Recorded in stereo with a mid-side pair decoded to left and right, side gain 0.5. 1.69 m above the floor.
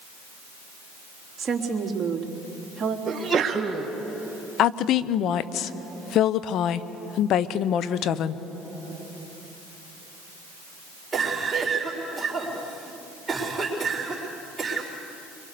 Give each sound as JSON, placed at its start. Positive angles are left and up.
{"t": 1.4, "sound": "a woman speaking", "azimuth_deg": -40, "distance_m": 3.5}
{"t": 3.1, "sound": "a sneeze", "azimuth_deg": -35, "distance_m": 2.5}
{"t": 4.6, "sound": "a woman speaking", "azimuth_deg": 65, "distance_m": 0.9}
{"t": 11.1, "sound": "a cough", "azimuth_deg": -25, "distance_m": 4.0}